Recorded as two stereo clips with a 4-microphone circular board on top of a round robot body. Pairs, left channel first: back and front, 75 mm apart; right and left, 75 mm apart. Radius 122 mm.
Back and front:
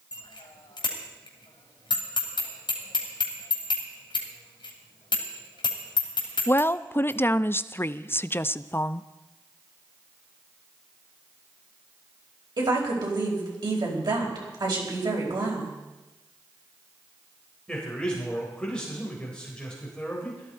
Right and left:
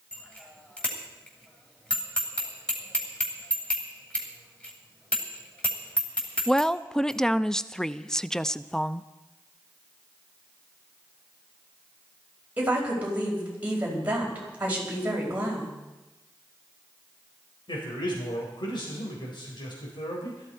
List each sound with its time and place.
0.1 s a bicycle bell: 165° right, 3 m
6.5 s a woman speaking: 165° right, 0.6 m
12.6 s a woman speaking: 20° left, 4.5 m
17.7 s a man speaking: 100° right, 4 m